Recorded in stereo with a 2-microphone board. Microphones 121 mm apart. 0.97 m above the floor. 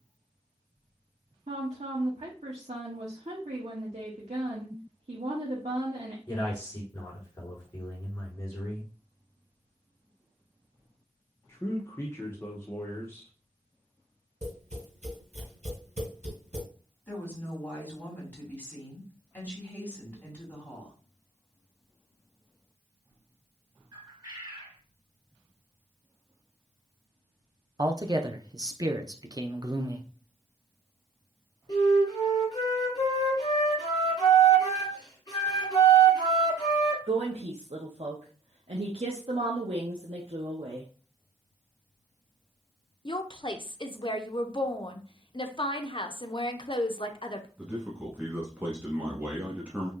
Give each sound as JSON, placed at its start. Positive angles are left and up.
{"t": 1.5, "sound": "a woman speaking", "side_deg": -65, "distance_m": 0.9}
{"t": 6.3, "sound": "a man speaking", "side_deg": 30, "distance_m": 3.0}
{"t": 11.5, "sound": "a man speaking", "side_deg": 20, "distance_m": 0.8}
{"t": 14.4, "sound": "tapping", "side_deg": -75, "distance_m": 2.5}
{"t": 17.1, "sound": "a woman speaking", "side_deg": 15, "distance_m": 2.5}
{"t": 23.9, "sound": "a bird", "side_deg": -35, "distance_m": 1.3}
{"t": 27.8, "sound": "a man speaking", "side_deg": -35, "distance_m": 0.6}
{"t": 31.7, "sound": "a flute", "side_deg": 35, "distance_m": 2.0}
{"t": 37.1, "sound": "a woman speaking", "side_deg": -55, "distance_m": 0.8}
{"t": 43.0, "sound": "a woman speaking", "side_deg": 45, "distance_m": 0.6}
{"t": 47.6, "sound": "a man speaking", "side_deg": -15, "distance_m": 1.1}